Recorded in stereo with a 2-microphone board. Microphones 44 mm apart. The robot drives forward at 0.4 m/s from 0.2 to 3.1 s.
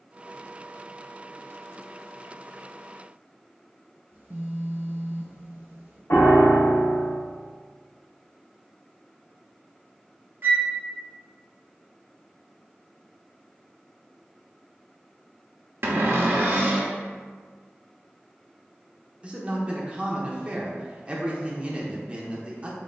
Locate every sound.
4.1 s a phone buzzing: 50° right (ahead or behind), 1.4 m
6.1 s a piano: 75° left (ahead or behind), 1.3 m
10.4 s a flute: 50° right (ahead or behind), 0.9 m
15.8 s a cupboard door: 55° right (ahead or behind), 0.7 m
19.2 s a man speaking: 25° right (ahead or behind), 0.7 m